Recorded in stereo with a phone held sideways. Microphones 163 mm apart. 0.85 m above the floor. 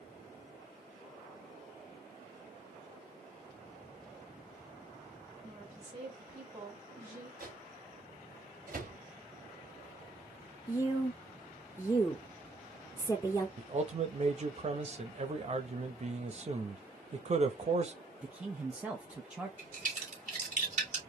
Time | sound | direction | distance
5.4 | a woman speaking | 30° right (ahead or behind) | 2.5 m
7.4 | a microwave | 60° right (ahead or behind) | 2 m
10.7 | a woman speaking | 20° left (ahead or behind) | 0.8 m
13.6 | a man speaking | 40° right (ahead or behind) | 0.8 m
18.2 | a man speaking | 10° right (ahead or behind) | 0.7 m
19.6 | a crack | 50° right (ahead or behind) | 1.9 m